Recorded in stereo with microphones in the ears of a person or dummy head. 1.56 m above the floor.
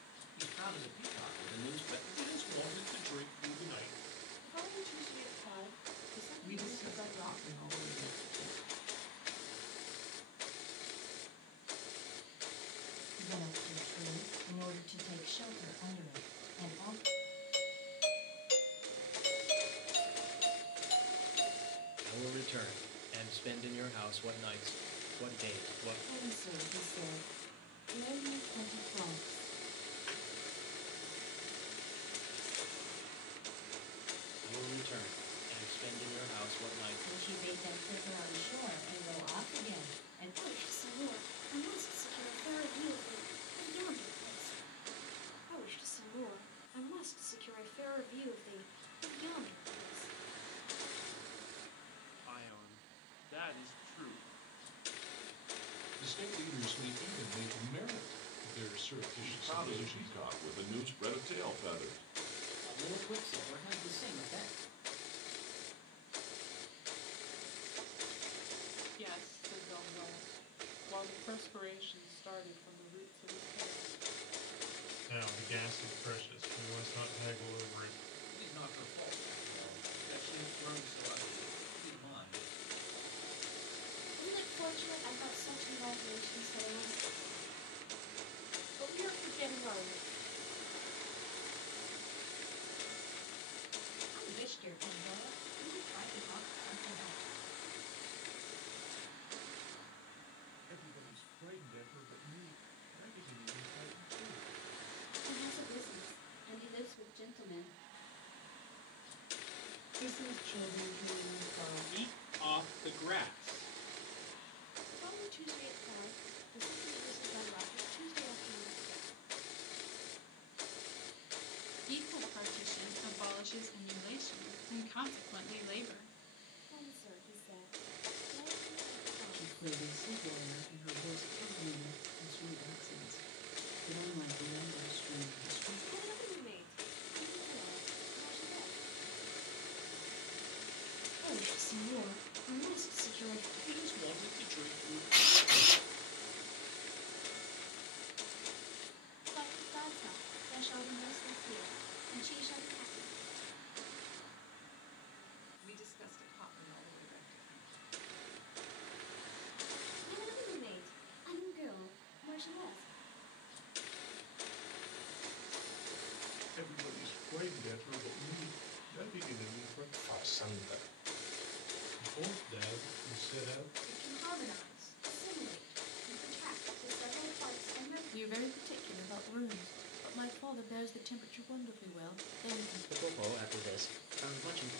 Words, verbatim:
He found as a peacock with a news that Prudence wanted to drink through the night. How would you see it, Todd? We just see that doctrine all over. Went up to the tree in order to take shelter under it, and off. I will return and spend in your house what nights, what days, what... Answer, he said. Lend me twenty francs. I will return and spend in your house what nights. And she bade them put her on shore and go off again. And oh, Senor, I must secure a fair view of it at yonder place. I wish to Senor, I must secure a fairer view of thee at yonder place. Ion, that is true. The state leaders may even merit their surreptitious Probably a peacock with a new spread of tail feathers. A little quicksilver has the same effect. Yes, said Belmont, while the perspiration started from the roots of his hair. Now, the gas is precious. We must not haggle over it. It is not her fault, after all, that she has grown so ugly. Keep in mind. Isn't it fortunate I've got such an imagination, Sam? But we are forgetting our roots. I wish, dear Pandora, we would try to talk something else. Everybody's frightened at her but me, and I get even frightened too. He has a business, and he lives with gentlemen. Cecil's children dream from eat off the grass. Following Tuesday at five, the second Missus Dunlop is Tuesday afternoon. Equal partition abolishes emulation, and consequently labor. Come, sir, he said. She played a simple air in her voice trembling and sweet accents, but unlike the younger string of the street. What have you made? Oh, Senor, I must secure it. He just wanted to drink food. But God's help, there shall be no sleep here, and she shall be happy. We discussed it hotly all the way back to a new girl, Marchioness. Everybody's frightened at her but me. That began a new front for Santa. Both Dad and set out. It can harmonize, assimilate, and contract the several parts and members. You're very particular about rooms, but my father bears the temperature wonderfully well. Then the Popo, after this, found much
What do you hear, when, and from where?
0.4 s a man speaking: 70° left (ahead or behind), 1.3 m; by 2.0 s 65° left (ahead or behind), 1.4 m
2.1 s a man speaking: 65° left (ahead or behind), 1.0 m
4.4 s a woman speaking: 75° left (ahead or behind), 2 m
6.4 s a woman speaking: 70° left (ahead or behind), 2.5 m
13.2 s a woman speaking: 45° left (ahead or behind), 1.6 m
17.0 s a doorbell: 75° left (ahead or behind), 1.6 m
22.1 s a man speaking: 50° right (ahead or behind), 0.5 m
26.0 s a woman speaking: 65° left (ahead or behind), 1.3 m
30.1 s a thud: 10° left (ahead or behind), 1.1 m
34.4 s a man speaking: 15° left (ahead or behind), 0.8 m
37.0 s a woman speaking: 15° left (ahead or behind), 1.4 m
40.4 s a woman speaking: 85° left, 1.0 m
45.5 s a woman speaking: 50° left (ahead or behind), 0.9 m
52.2 s a man speaking: 80° left, 0.5 m
56.0 s a man speaking: centre (ahead or behind), 1.2 m
59.2 s a man speaking: 30° right (ahead or behind), 0.5 m
62.7 s a man speaking: 10° left (ahead or behind), 0.8 m
69.0 s a woman speaking: 30° left (ahead or behind), 0.7 m
75.1 s a man speaking: 75° left (ahead or behind), 2.0 m
78.3 s a man speaking: 80° left, 1.1 m
84.2 s a woman speaking: 85° left, 1.6 m
88.8 s a woman speaking: 30° left (ahead or behind), 0.9 m
94.1 s a woman speaking: 80° left, 1.8 m
100.7 s a man speaking: 60° right (ahead or behind), 0.7 m
105.3 s a woman speaking: 75° left (ahead or behind), 0.8 m
110.0 s a woman speaking: 40° left (ahead or behind), 1.4 m
111.9 s a man speaking: 55° left (ahead or behind), 0.6 m
114.9 s a woman speaking: 50° left (ahead or behind), 0.9 m
121.9 s a woman speaking: 75° left (ahead or behind), 1.0 m
126.7 s a woman speaking: 65° left (ahead or behind), 1.2 m
129.3 s a woman speaking: 75° left (ahead or behind), 1.1 m
135.9 s a woman speaking: 45° left (ahead or behind), 0.7 m
141.2 s a woman speaking: 75° left (ahead or behind), 1.6 m
143.6 s a man speaking: 45° left (ahead or behind), 0.9 m
145.1 s a drill: 65° left (ahead or behind), 2.0 m
149.3 s a woman speaking: 10° left (ahead or behind), 1.1 m
155.6 s a woman speaking: 75° left (ahead or behind), 0.9 m
160.1 s a woman speaking: 70° left (ahead or behind), 1.1 m
166.6 s a man speaking: 70° left (ahead or behind), 1.2 m
169.9 s a man speaking: 80° left, 1.1 m
172.0 s a man speaking: 80° left, 1.9 m
173.9 s a woman speaking: 65° left (ahead or behind), 1.9 m
178.1 s a woman speaking: 70° left (ahead or behind), 0.7 m
182.9 s a man speaking: 45° right (ahead or behind), 0.5 m